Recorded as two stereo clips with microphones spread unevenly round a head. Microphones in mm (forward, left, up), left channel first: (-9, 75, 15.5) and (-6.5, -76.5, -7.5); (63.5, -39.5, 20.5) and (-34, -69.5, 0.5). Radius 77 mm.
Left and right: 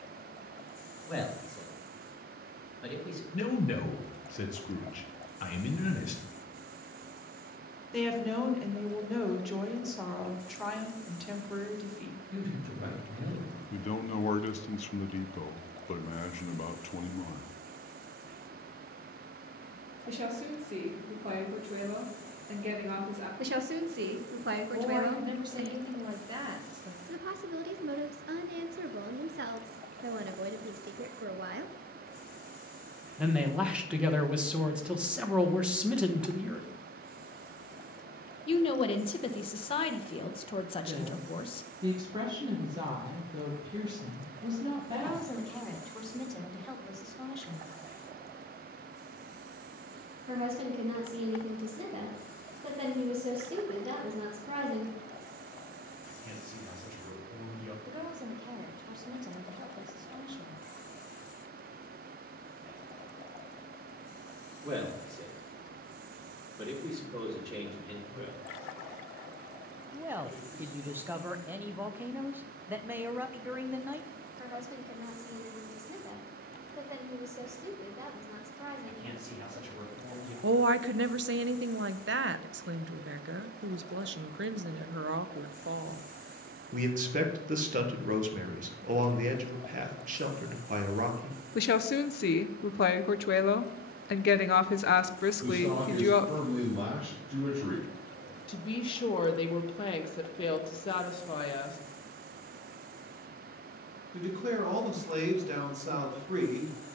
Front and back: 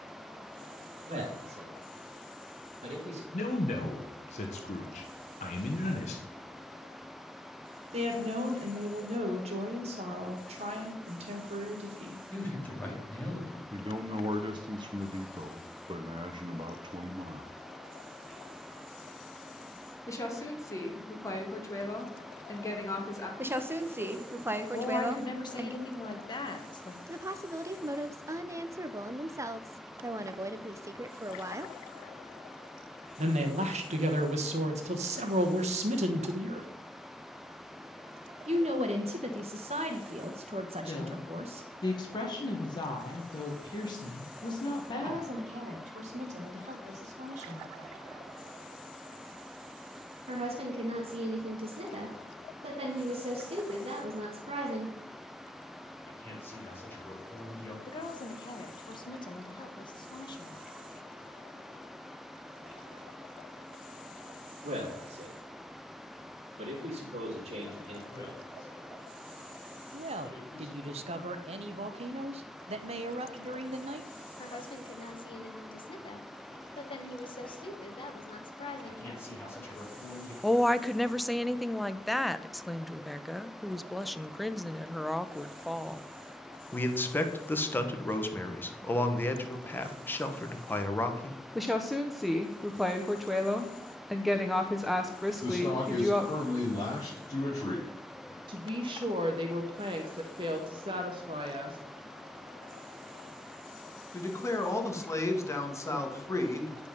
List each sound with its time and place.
1.1 s a man speaking: straight behind, 2 m
3.3 s a man speaking: 45° left, 1.0 m
7.9 s a woman speaking: 175° right, 2.0 m
12.3 s a man speaking: 55° right, 3 m
13.7 s a man speaking: 140° left, 0.6 m
20.1 s a woman speaking: 45° right, 2.5 m
23.4 s a woman speaking: 95° right, 1.1 m
24.7 s a woman speaking: 30° right, 1.7 m
27.1 s a woman speaking: 105° right, 0.5 m
33.2 s a man speaking: 170° right, 1.2 m
38.5 s a woman speaking: 145° left, 0.9 m
40.9 s a woman speaking: 30° right, 1.5 m
44.9 s a woman speaking: 175° left, 1.7 m
50.3 s a woman speaking: 145° right, 1.7 m
56.0 s a man speaking: 50° right, 4 m
57.9 s a woman speaking: 25° right, 1.2 m
64.6 s a man speaking: 155° right, 2.5 m
68.1 s a man speaking: 35° right, 6 m
69.9 s a man speaking: 165° right, 0.8 m
74.4 s a woman speaking: 20° right, 1.5 m
78.8 s a man speaking: 50° right, 6 m
80.4 s a woman speaking: 70° right, 0.6 m
86.7 s a man speaking: 55° right, 1.2 m
91.5 s a woman speaking: 110° left, 0.7 m
95.4 s a man speaking: 40° right, 4.5 m
98.5 s a woman speaking: 150° left, 1.0 m
104.1 s a man speaking: 45° right, 1.5 m